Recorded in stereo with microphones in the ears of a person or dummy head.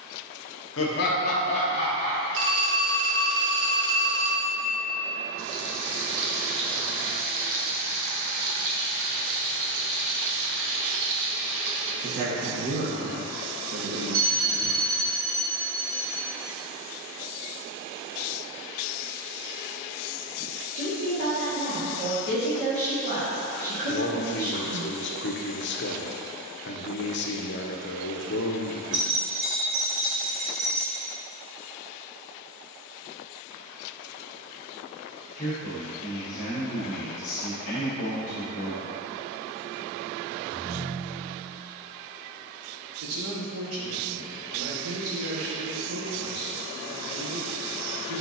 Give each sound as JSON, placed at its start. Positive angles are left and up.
{"t": 0.8, "sound": "laughter", "side_deg": 70, "distance_m": 0.9}
{"t": 2.3, "sound": "a phone ringing", "side_deg": -75, "distance_m": 1.1}
{"t": 5.4, "sound": "a running tap", "side_deg": -65, "distance_m": 0.8}
{"t": 12.0, "sound": "a man speaking", "side_deg": -65, "distance_m": 1.2}
{"t": 14.1, "sound": "a bell", "side_deg": -70, "distance_m": 1.8}
{"t": 20.8, "sound": "a woman speaking", "side_deg": -45, "distance_m": 1.9}
{"t": 23.9, "sound": "a man speaking", "side_deg": 55, "distance_m": 0.8}
{"t": 28.9, "sound": "keys jangling", "side_deg": -30, "distance_m": 1.2}
{"t": 35.4, "sound": "a man speaking", "side_deg": 40, "distance_m": 1.5}
{"t": 40.5, "sound": "a ringtone", "side_deg": -80, "distance_m": 2.0}
{"t": 43.0, "sound": "a man speaking", "side_deg": -75, "distance_m": 1.6}